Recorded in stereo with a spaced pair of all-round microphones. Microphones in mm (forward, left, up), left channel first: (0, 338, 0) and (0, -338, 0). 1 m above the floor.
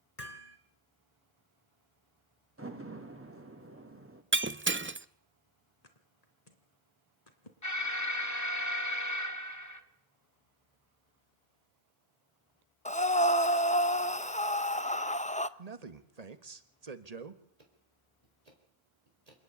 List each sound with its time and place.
0.2 s hammering: 65° left (ahead or behind), 3.5 m
2.6 s a door slam: 20° right (ahead or behind), 1.8 m
4.3 s breaking glass: 20° right (ahead or behind), 0.7 m
5.8 s a thud: 70° left (ahead or behind), 2.5 m
7.6 s an alarm: 25° left (ahead or behind), 1.9 m
12.8 s breathing: 10° left (ahead or behind), 0.7 m
15.6 s a man speaking: 70° right (ahead or behind), 1.6 m
17.6 s ticking: 70° right (ahead or behind), 4 m